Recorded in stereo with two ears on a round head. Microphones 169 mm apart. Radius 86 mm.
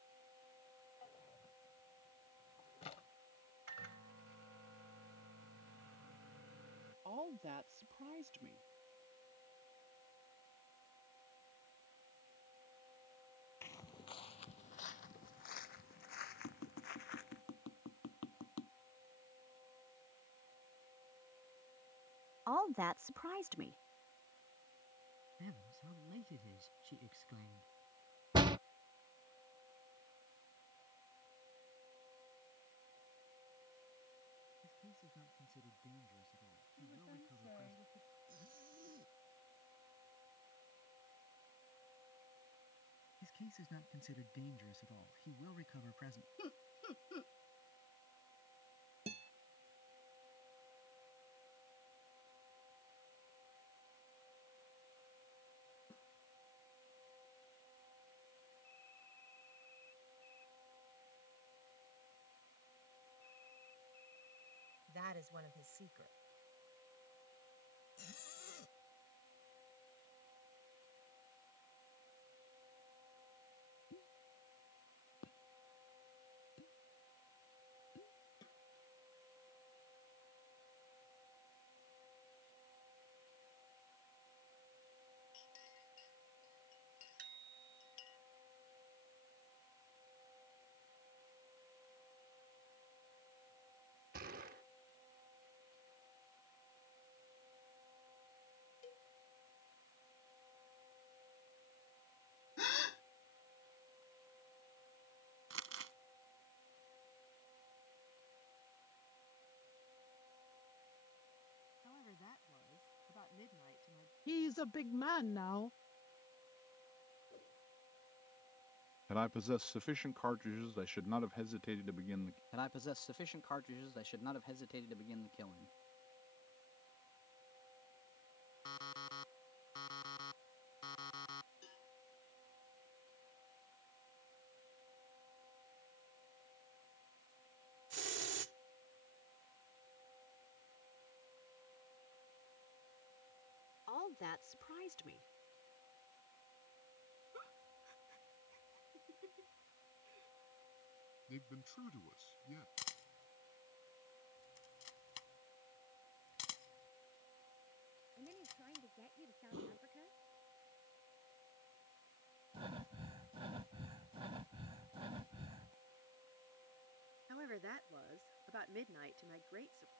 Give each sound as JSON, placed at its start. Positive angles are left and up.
{"t": 1.0, "sound": "a drawer", "side_deg": 35}
{"t": 3.7, "sound": "a microwave", "side_deg": -70}
{"t": 7.0, "sound": "a woman speaking", "side_deg": -35}
{"t": 13.6, "sound": "footsteps", "side_deg": 15}
{"t": 16.4, "sound": "tapping", "side_deg": 70}
{"t": 22.5, "sound": "a woman speaking", "side_deg": -10}
{"t": 25.4, "sound": "a man speaking", "side_deg": -75}
{"t": 28.3, "sound": "a door slam", "side_deg": -20}
{"t": 34.6, "sound": "a man speaking", "side_deg": 5}
{"t": 36.8, "sound": "a woman speaking", "side_deg": 40}
{"t": 38.3, "sound": "a zipper", "side_deg": -45}
{"t": 43.2, "sound": "a man speaking", "side_deg": 70}
{"t": 46.4, "sound": "laughter", "side_deg": 25}
{"t": 49.1, "sound": "a guitar", "side_deg": -35}
{"t": 55.9, "sound": "a snare drum", "side_deg": 10}
{"t": 58.6, "sound": "typing on a keyboard", "side_deg": 10}
{"t": 64.9, "sound": "a woman speaking", "side_deg": -60}
{"t": 68.0, "sound": "a zipper", "side_deg": 60}
{"t": 73.9, "sound": "a pop", "side_deg": 80}
{"t": 78.4, "sound": "a snare drum", "side_deg": 20}
{"t": 85.3, "sound": "a clink", "side_deg": 85}
{"t": 87.2, "sound": "a bicycle bell", "side_deg": -45}
{"t": 94.1, "sound": "a gunshot", "side_deg": -45}
{"t": 98.8, "sound": "a cowbell", "side_deg": 35}
{"t": 102.6, "sound": "a gasp", "side_deg": 85}
{"t": 105.5, "sound": "crumpling", "side_deg": -85}
{"t": 111.8, "sound": "a woman speaking", "side_deg": 25}
{"t": 114.3, "sound": "a woman speaking", "side_deg": 20}
{"t": 117.3, "sound": "a whoosh", "side_deg": 55}
{"t": 119.1, "sound": "a man speaking", "side_deg": -5}
{"t": 122.5, "sound": "a man speaking", "side_deg": 25}
{"t": 128.7, "sound": "an alarm clock", "side_deg": 20}
{"t": 131.6, "sound": "a cowbell", "side_deg": 80}
{"t": 137.9, "sound": "a hiss", "side_deg": -70}
{"t": 143.9, "sound": "a woman speaking", "side_deg": 60}
{"t": 147.3, "sound": "a giggle", "side_deg": -80}
{"t": 151.3, "sound": "a man speaking", "side_deg": 70}
{"t": 152.8, "sound": "a camera shutter", "side_deg": 75}
{"t": 158.2, "sound": "a woman speaking", "side_deg": -10}
{"t": 159.5, "sound": "a whoosh", "side_deg": -65}
{"t": 162.5, "sound": "breathing", "side_deg": -30}
{"t": 167.3, "sound": "a woman speaking", "side_deg": -65}